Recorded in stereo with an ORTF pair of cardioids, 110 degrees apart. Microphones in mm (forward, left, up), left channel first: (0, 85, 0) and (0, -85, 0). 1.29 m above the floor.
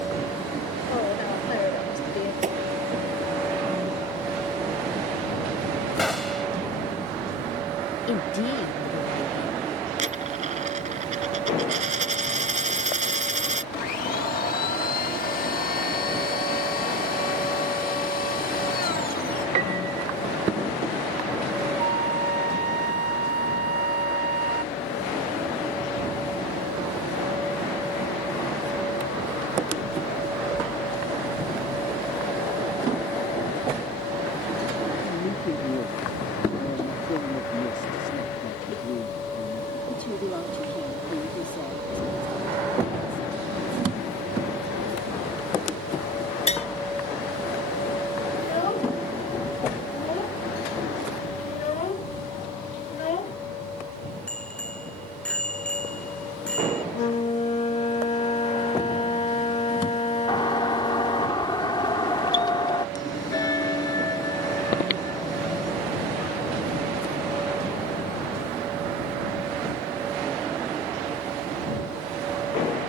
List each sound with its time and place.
0.9 s a woman speaking: 50° left
2.4 s a thud: 45° right
6.0 s a gunshot: straight ahead
8.1 s a woman speaking: 45° left
10.0 s a dropped coin: 45° right
13.7 s a blender: 60° left
19.6 s a piano: 45° right
21.8 s a flute: 55° right
35.0 s a man speaking: 50° left
39.9 s a woman speaking: 10° left
46.5 s tapping: 40° left
48.4 s a child speaking: 45° left
54.3 s a bicycle bell: 5° left
56.9 s a flute: 45° left
60.3 s a doorbell: 25° left
63.0 s a bell: 20° left
64.7 s breathing: 60° left